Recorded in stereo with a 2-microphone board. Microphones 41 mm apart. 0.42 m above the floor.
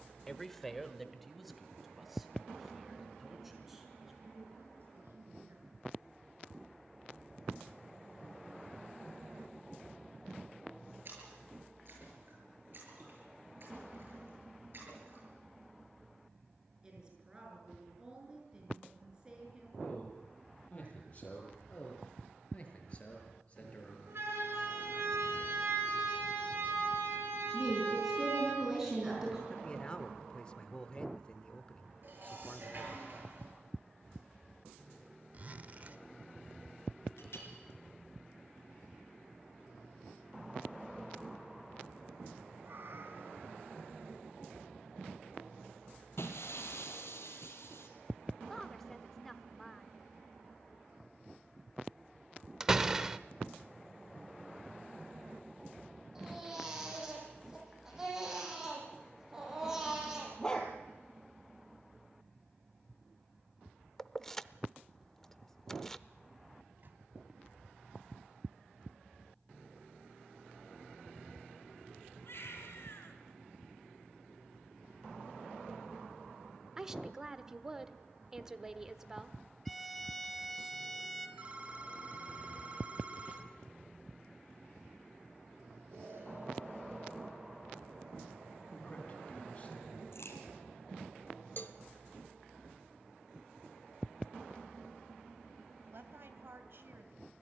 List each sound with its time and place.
0.3 s a man speaking: 10° left (ahead or behind), 1.2 m; by 4.1 s 5° right (ahead or behind), 5.5 m
4.2 s a woman speaking: 65° right (ahead or behind), 7 m
11.1 s a splash: 55° right (ahead or behind), 8.5 m
16.8 s a woman speaking: 20° right (ahead or behind), 6.5 m
19.8 s a man speaking: 30° left (ahead or behind), 8.5 m
21.7 s a man speaking: 30° left (ahead or behind), 6 m
24.1 s a siren: 75° right (ahead or behind), 5.5 m
27.5 s a woman speaking: 15° right (ahead or behind), 5 m
29.5 s a man speaking: 20° left (ahead or behind), 1.0 m
32.0 s dishes clattering: 50° right (ahead or behind), 6.5 m
35.3 s a zipper: 40° right (ahead or behind), 1.0 m
37.2 s a clink: 70° left (ahead or behind), 4.5 m
42.6 s a cat meowing: 60° right (ahead or behind), 2.5 m
46.2 s breaking glass: 80° left, 2.5 m
48.5 s a woman speaking: 5° left (ahead or behind), 0.8 m
52.6 s a door slam: 15° right (ahead or behind), 0.7 m
56.1 s a baby crying: 15° right (ahead or behind), 5.5 m
60.4 s a dog barking: 15° left (ahead or behind), 3 m
64.0 s keys jangling: 10° left (ahead or behind), 0.6 m
66.8 s a microwave: 50° right (ahead or behind), 2.5 m
72.3 s a baby crying: 65° left (ahead or behind), 3.5 m
76.8 s a woman speaking: 15° right (ahead or behind), 1.0 m
79.7 s a violin: 5° left (ahead or behind), 1.7 m
81.4 s a phone ringing: 30° right (ahead or behind), 1.7 m
85.9 s an explosion: 65° right (ahead or behind), 7 m
88.7 s a man speaking: 35° left (ahead or behind), 4.5 m
90.1 s a crack: 80° left, 3 m
91.6 s a cowbell: 55° left (ahead or behind), 0.7 m
95.9 s a woman speaking: 65° right (ahead or behind), 2.5 m